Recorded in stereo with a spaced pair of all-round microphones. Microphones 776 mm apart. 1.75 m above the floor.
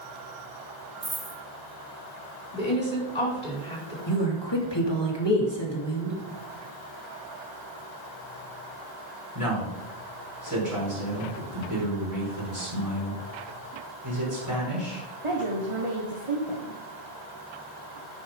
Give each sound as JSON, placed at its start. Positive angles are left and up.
{"t": 1.0, "sound": "a dropped coin", "side_deg": -35, "distance_m": 2.0}
{"t": 2.5, "sound": "a woman speaking", "side_deg": 75, "distance_m": 5.5}
{"t": 4.1, "sound": "a woman speaking", "side_deg": 30, "distance_m": 3.0}
{"t": 9.3, "sound": "a man speaking", "side_deg": -25, "distance_m": 4.5}
{"t": 15.2, "sound": "a woman speaking", "side_deg": -40, "distance_m": 1.3}